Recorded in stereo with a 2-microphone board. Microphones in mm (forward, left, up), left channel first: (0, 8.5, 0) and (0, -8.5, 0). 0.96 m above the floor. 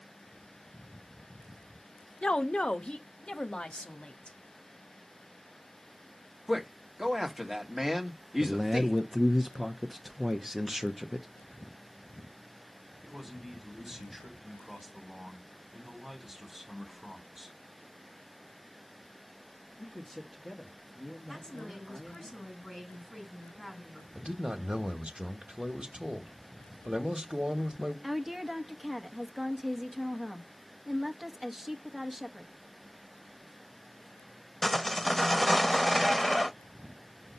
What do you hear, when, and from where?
2.2 s a woman speaking: 75° left (ahead or behind), 0.6 m; by 4.4 s 85° left, 1.7 m
6.5 s a man speaking: 30° right (ahead or behind), 1.5 m
8.4 s a man speaking: 20° right (ahead or behind), 0.6 m
13.0 s a man speaking: 25° right (ahead or behind), 3.5 m
19.8 s a man speaking: 15° left (ahead or behind), 1.5 m
21.3 s a woman speaking: 20° left (ahead or behind), 7 m
24.1 s a man speaking: 65° right (ahead or behind), 1.1 m
28.0 s a woman speaking: 30° right (ahead or behind), 1.0 m
34.6 s sawing: 25° left (ahead or behind), 0.5 m